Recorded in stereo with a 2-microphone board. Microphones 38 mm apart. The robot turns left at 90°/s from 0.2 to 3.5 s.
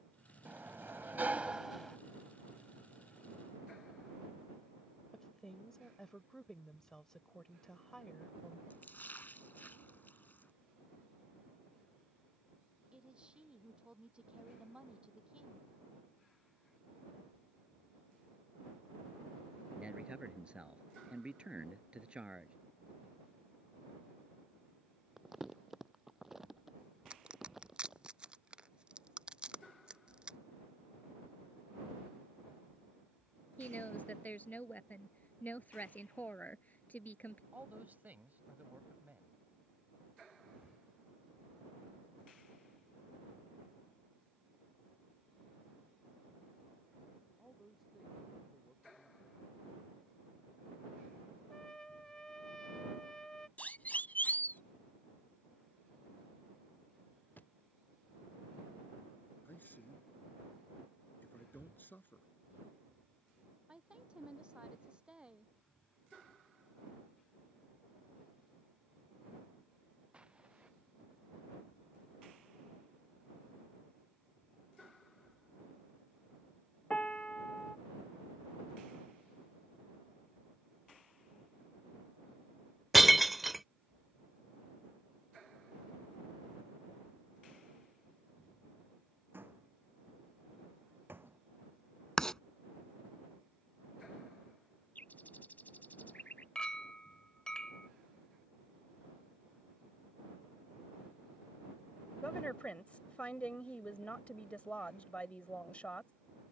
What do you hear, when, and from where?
0.5 s a sliding door: 55° right; by 2.0 s 170° left
5.1 s a woman speaking: 15° left (ahead or behind)
8.7 s a splash: 60° left (ahead or behind)
12.9 s a man speaking: 25° right (ahead or behind)
19.8 s a man speaking: 30° right (ahead or behind)
25.2 s crumpling: 10° right (ahead or behind)
27.1 s a crack: 25° right (ahead or behind)
33.6 s a woman speaking: 50° left (ahead or behind)
37.5 s a man speaking: 55° right (ahead or behind)
40.6 s breathing: 50° right (ahead or behind)
47.4 s a man speaking: 5° right (ahead or behind)
51.5 s a trumpet: 15° left (ahead or behind)
53.6 s a siren: 40° left (ahead or behind); by 54.6 s 60° left (ahead or behind)
57.4 s a thud: 55° left (ahead or behind)
59.5 s a man speaking: 60° left (ahead or behind)
61.5 s breathing: 75° right (ahead or behind)
63.7 s a woman speaking: 25° right (ahead or behind)
70.1 s an explosion: 30° right (ahead or behind)
76.9 s a piano: 40° left (ahead or behind)
82.9 s breaking glass: centre (ahead or behind)
89.3 s a door slam: 75° right (ahead or behind)
92.2 s writing: 15° left (ahead or behind)
95.0 s a bird: 55° left (ahead or behind)
96.5 s a clink: 25° left (ahead or behind)
102.2 s a woman speaking: 40° left (ahead or behind)